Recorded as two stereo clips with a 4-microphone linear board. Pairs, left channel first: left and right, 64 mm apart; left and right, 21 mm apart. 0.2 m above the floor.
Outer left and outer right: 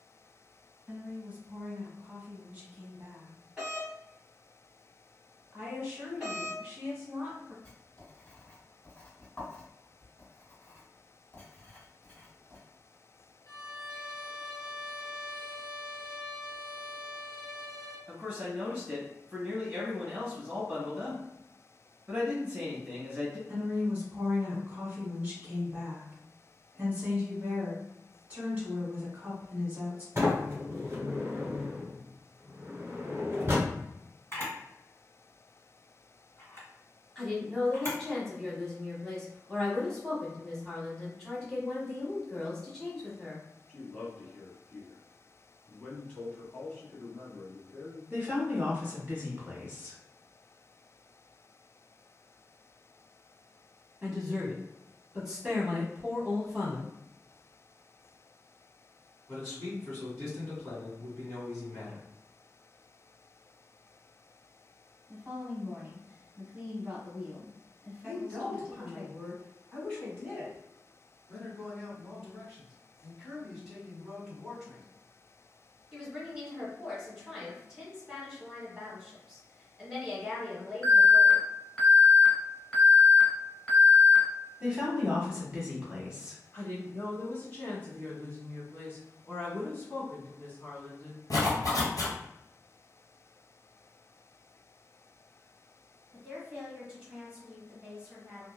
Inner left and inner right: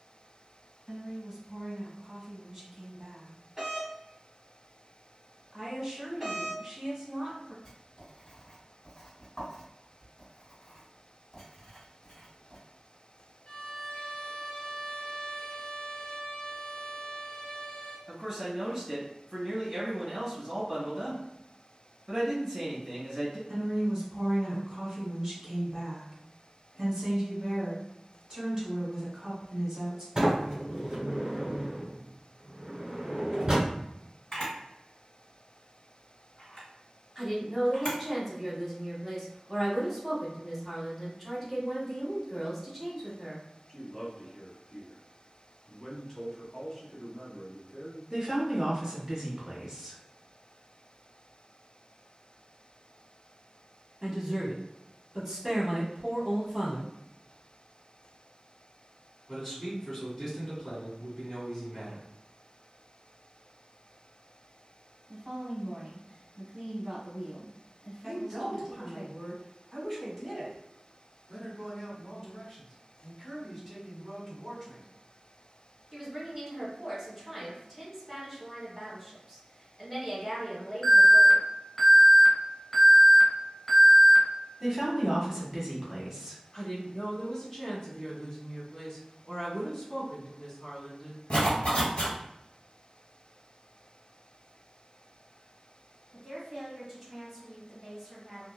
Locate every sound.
0.9 s a woman speaking: 25° right (ahead or behind), 1.2 m
3.6 s a doorbell: 10° right (ahead or behind), 1.5 m
5.5 s a woman speaking: 25° right (ahead or behind), 1.1 m
7.6 s writing: 20° left (ahead or behind), 1.8 m
13.5 s a violin: 65° left (ahead or behind), 0.7 m
18.1 s a man speaking: 20° right (ahead or behind), 1.2 m
23.5 s a woman speaking: 25° right (ahead or behind), 1.4 m
30.1 s a sliding door: 35° right (ahead or behind), 1.2 m
34.3 s a camera shutter: 40° left (ahead or behind), 1.9 m
37.1 s a woman speaking: 10° left (ahead or behind), 1.0 m
43.7 s a man speaking: 20° left (ahead or behind), 1.1 m
48.1 s a woman speaking: 25° right (ahead or behind), 1.6 m
54.0 s a man speaking: 10° right (ahead or behind), 1.0 m
59.3 s a man speaking: 10° left (ahead or behind), 1.7 m
65.1 s a woman speaking: 20° right (ahead or behind), 1.0 m
68.0 s a woman speaking: 15° left (ahead or behind), 1.6 m
71.3 s a man speaking: 5° right (ahead or behind), 1.6 m
75.9 s a woman speaking: 15° right (ahead or behind), 1.2 m
80.8 s an alarm: 15° left (ahead or behind), 1.2 m
84.6 s a woman speaking: 15° right (ahead or behind), 1.1 m
86.5 s a woman speaking: 30° left (ahead or behind), 1.4 m
91.3 s a zipper: 70° left (ahead or behind), 1.3 m
96.1 s a woman speaking: 20° right (ahead or behind), 1.2 m